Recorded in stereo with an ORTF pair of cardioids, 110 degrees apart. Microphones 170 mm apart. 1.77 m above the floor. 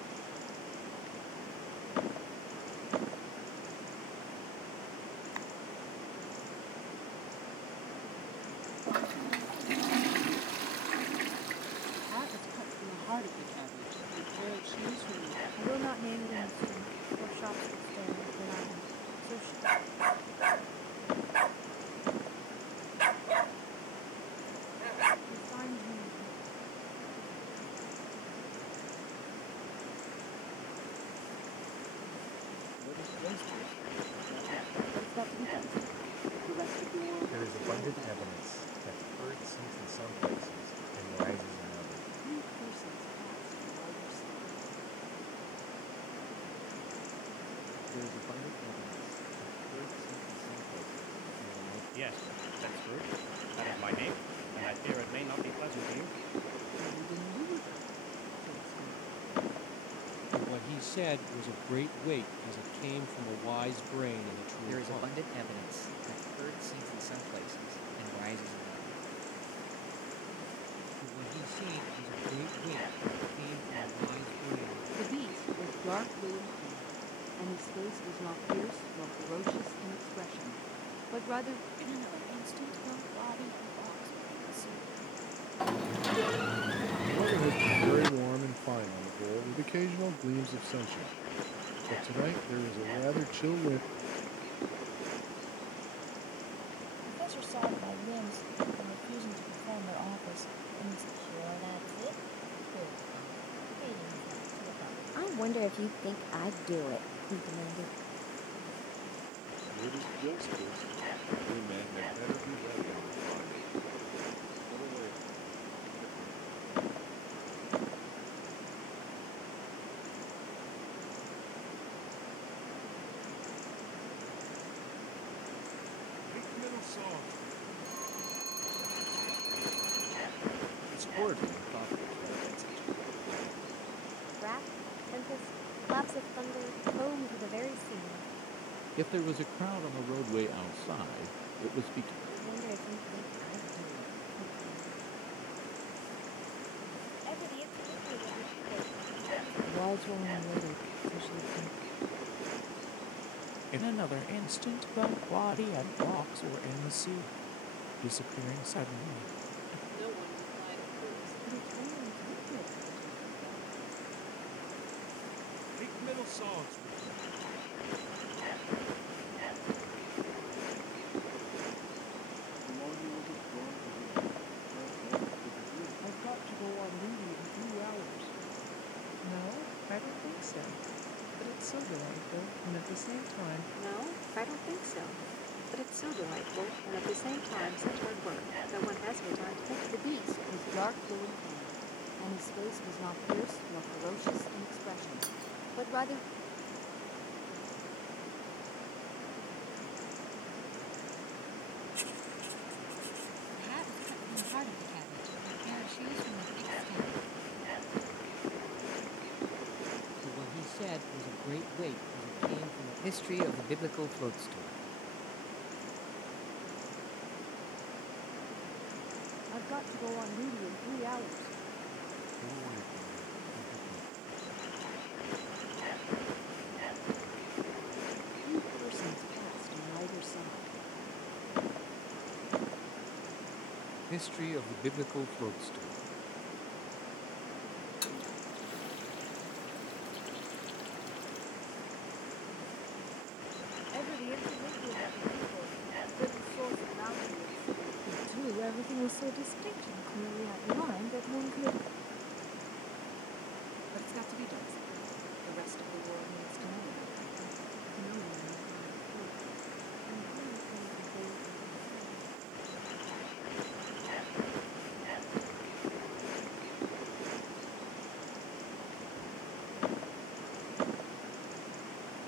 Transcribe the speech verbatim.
There is abundant evidence that the earth sinks in some places and rises in others. Three persons passed in outer space. There is abundant evidence that the earth sinks in some places and rises. Yes, that's true. That is my name, and I fear it may not be pleasant to you. What he said was of great weight, as it came from a wise brain and a true There is heart. Abundant evidence that the earth sinks in some places and rises in others. What he said was of great weight, as it came from a wise brain. The beast was dark blue in color, and his face was not fierce nor ferocious in expression, but rather in another instant the body of ox The weather has been very warm and fine on the whole, with occasional gleams of sunshine. But tonight there is a rather chill wind. Professor saw my limbs from refusing to perform their office, and he's sure that's it. I wonder if you think I'd do it, he demanded. What is justice? Every man had better be ready on the body. It's horribly thoughtful. Wrath, tempest, claps of thunder, foam to the very sea. If there was a crowd on the roadway outside, it was because... I wonder if you think I'd do it. After the incident, walls were unloaded, especially in another instant, both body and rocks were in the sea, disappearing suddenly. No one replied, of course. But it's only interpreted. Big metal saws. I've got to go on duty in a few hours. No, I don't think so. But it's so delightful, and at the same time... No, I don't think so. But it's so delightful, and at the same time such hard work, that one has no time to think. The beast was dark blue in color, and his face was not fierce nor ferocious in expression, but rather... The hat was cut from the heart of the cabbage, and a pair of shoes from the thick stem. What he said was of great weight, as it came from the history of the biblical float story. I've got to go on duty in three hours. Go away from me. Three persons passed on either side. History of the biblical float story. Everything was so distinct and clearly outlined that one could... But it's got to be done. The rest of the world needs to know it. No one knows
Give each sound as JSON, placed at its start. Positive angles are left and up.
{"t": 5.4, "sound": "a clap", "azimuth_deg": -20}
{"t": 8.9, "sound": "a toilet flushing", "azimuth_deg": -70}
{"t": 12.0, "sound": "a woman speaking", "azimuth_deg": -25}
{"t": 15.6, "sound": "a woman speaking", "azimuth_deg": -15}
{"t": 19.6, "sound": "a dog barking", "azimuth_deg": -60}
{"t": 25.3, "sound": "a woman speaking", "azimuth_deg": 15}
{"t": 32.8, "sound": "a man speaking", "azimuth_deg": 65}
{"t": 34.9, "sound": "a woman speaking", "azimuth_deg": -25}
{"t": 37.3, "sound": "a man speaking", "azimuth_deg": -15}
{"t": 42.2, "sound": "a woman speaking", "azimuth_deg": 20}
{"t": 47.9, "sound": "a man speaking", "azimuth_deg": 20}
{"t": 51.9, "sound": "a man speaking", "azimuth_deg": -50}
{"t": 56.8, "sound": "a woman speaking", "azimuth_deg": -65}
{"t": 60.3, "sound": "a man speaking", "azimuth_deg": 55}
{"t": 64.7, "sound": "a man speaking", "azimuth_deg": -65}
{"t": 71.0, "sound": "a man speaking", "azimuth_deg": -55}
{"t": 74.9, "sound": "a woman speaking", "azimuth_deg": -5}
{"t": 81.8, "sound": "a woman speaking", "azimuth_deg": -65}
{"t": 85.6, "sound": "a sliding door", "azimuth_deg": 0}
{"t": 87.1, "sound": "a man speaking", "azimuth_deg": -55}
{"t": 97.0, "sound": "a woman speaking", "azimuth_deg": -40}
{"t": 101.1, "sound": "a woman speaking", "azimuth_deg": -40}
{"t": 105.2, "sound": "a woman speaking", "azimuth_deg": 25}
{"t": 109.7, "sound": "a man speaking", "azimuth_deg": -65}
{"t": 111.5, "sound": "a man speaking", "azimuth_deg": -45}
{"t": 114.7, "sound": "a man speaking", "azimuth_deg": -60}
{"t": 126.3, "sound": "a man speaking", "azimuth_deg": -70}
{"t": 127.8, "sound": "a phone ringing", "azimuth_deg": -20}
{"t": 130.9, "sound": "a man speaking", "azimuth_deg": -40}
{"t": 134.4, "sound": "a woman speaking", "azimuth_deg": -15}
{"t": 139.0, "sound": "a man speaking", "azimuth_deg": -40}
{"t": 142.2, "sound": "a woman speaking", "azimuth_deg": -65}
{"t": 147.2, "sound": "a woman speaking", "azimuth_deg": 35}
{"t": 149.6, "sound": "a woman speaking", "azimuth_deg": 35}
{"t": 153.7, "sound": "a woman speaking", "azimuth_deg": 65}
{"t": 159.9, "sound": "a woman speaking", "azimuth_deg": -45}
{"t": 161.4, "sound": "a woman speaking", "azimuth_deg": -65}
{"t": 165.8, "sound": "a man speaking", "azimuth_deg": -70}
{"t": 172.6, "sound": "a man speaking", "azimuth_deg": 10}
{"t": 176.0, "sound": "a woman speaking", "azimuth_deg": 40}
{"t": 179.2, "sound": "a woman speaking", "azimuth_deg": 55}
{"t": 183.8, "sound": "a woman speaking", "azimuth_deg": 5}
{"t": 189.9, "sound": "a woman speaking", "azimuth_deg": 20}
{"t": 195.2, "sound": "breaking glass", "azimuth_deg": -25}
{"t": 201.9, "sound": "writing", "azimuth_deg": -15}
{"t": 203.6, "sound": "a woman speaking", "azimuth_deg": -60}
{"t": 210.2, "sound": "a man speaking", "azimuth_deg": 0}
{"t": 213.0, "sound": "a man speaking", "azimuth_deg": 0}
{"t": 219.5, "sound": "a woman speaking", "azimuth_deg": -15}
{"t": 222.4, "sound": "a man speaking", "azimuth_deg": -25}
{"t": 228.4, "sound": "a woman speaking", "azimuth_deg": 55}
{"t": 234.1, "sound": "a man speaking", "azimuth_deg": 0}
{"t": 238.0, "sound": "a toilet flushing", "azimuth_deg": 35}
{"t": 243.9, "sound": "a woman speaking", "azimuth_deg": 10}
{"t": 248.1, "sound": "a woman speaking", "azimuth_deg": -10}
{"t": 253.9, "sound": "a woman speaking", "azimuth_deg": -65}
{"t": 257.9, "sound": "a woman speaking", "azimuth_deg": -60}
{"t": 269.2, "sound": "a thud", "azimuth_deg": -60}